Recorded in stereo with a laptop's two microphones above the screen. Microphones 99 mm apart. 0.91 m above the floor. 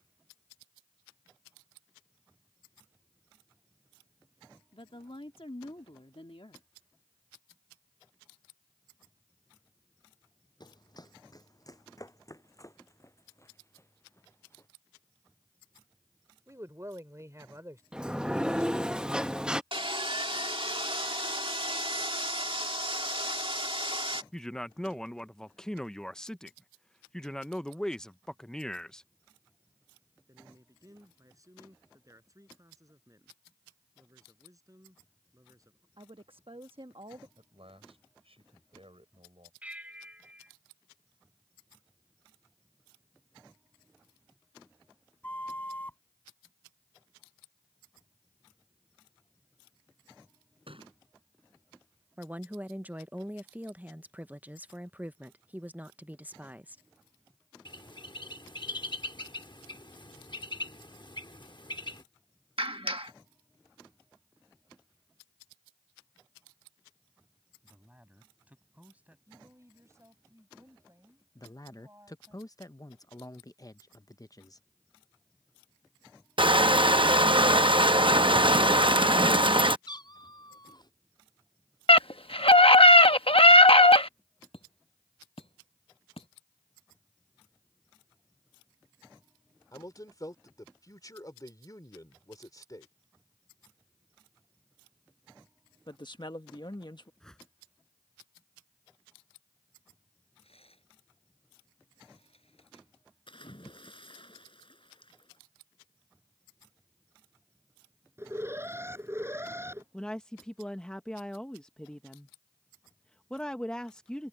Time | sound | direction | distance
4.7 | a woman speaking | 65° left (ahead or behind) | ?
10.6 | running footsteps | 45° left (ahead or behind) | ?
16.5 | a man speaking | 30° right (ahead or behind) | ?
17.9 | a sliding door | 10° right (ahead or behind) | ?
19.7 | sawing | 65° right (ahead or behind) | ?
24.3 | a man speaking | 5° left (ahead or behind) | ?
30.3 | a man speaking | 35° right (ahead or behind) | ?
36.0 | a woman speaking | 65° right (ahead or behind) | ?
37.4 | a man speaking | 80° right | ?
39.6 | a bell | 15° right (ahead or behind) | ?
45.2 | a flute | 15° left (ahead or behind) | ?
50.7 | a thud | 70° right (ahead or behind) | ?
52.2 | a woman speaking | 15° right (ahead or behind) | ?
57.6 | a bird | 50° left (ahead or behind) | ?
62.6 | a clap | 70° right (ahead or behind) | ?
67.6 | a man speaking | 15° right (ahead or behind) | ?
69.3 | a woman speaking | 30° right (ahead or behind) | ?
71.3 | a man speaking | 40° left (ahead or behind) | ?
76.4 | crushing | 60° right (ahead or behind) | ?
79.9 | a cat meowing | 45° left (ahead or behind) | ?
81.9 | a scream | 70° left (ahead or behind) | ?
84.5 | hammering | 70° left (ahead or behind) | ?
89.7 | a man speaking | 40° left (ahead or behind) | ?
95.9 | a woman speaking | 50° left (ahead or behind) | ?
97.2 | a whoosh | 5° left (ahead or behind) | ?
100.4 | a rattle | 85° left | ?
103.3 | a splash | 65° left (ahead or behind) | ?
108.2 | an alarm | 25° right (ahead or behind) | ?
109.9 | a woman speaking | 10° left (ahead or behind) | ?